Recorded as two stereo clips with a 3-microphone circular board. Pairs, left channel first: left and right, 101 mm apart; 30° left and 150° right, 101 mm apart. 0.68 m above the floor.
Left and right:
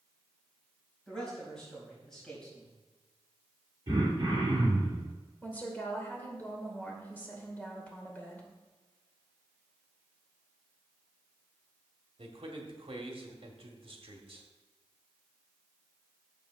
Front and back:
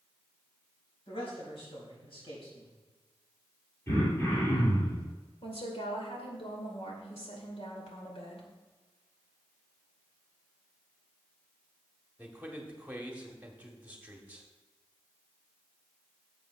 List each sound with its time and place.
1.1 s a man speaking: 5° left, 5 m
3.9 s throat clearing: 40° right, 5 m
5.4 s a woman speaking: 20° left, 2.5 m
12.2 s a man speaking: 75° right, 1.6 m